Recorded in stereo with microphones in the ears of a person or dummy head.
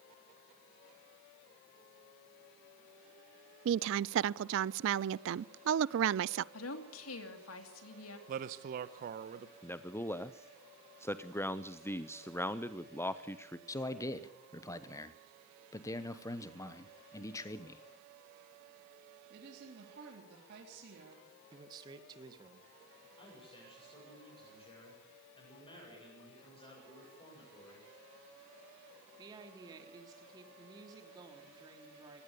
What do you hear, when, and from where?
3.6 s a woman speaking: 65° right (ahead or behind), 0.5 m
6.5 s a woman speaking: 85° left, 2.5 m
8.3 s a man speaking: 45° right (ahead or behind), 0.9 m
9.6 s a man speaking: 10° left (ahead or behind), 0.6 m
13.7 s a man speaking: 20° left (ahead or behind), 1.1 m
19.3 s a woman speaking: 55° right (ahead or behind), 3.5 m
21.5 s a man speaking: 20° right (ahead or behind), 2 m
23.2 s a man speaking: 25° left (ahead or behind), 8 m
29.2 s a woman speaking: 20° right (ahead or behind), 3 m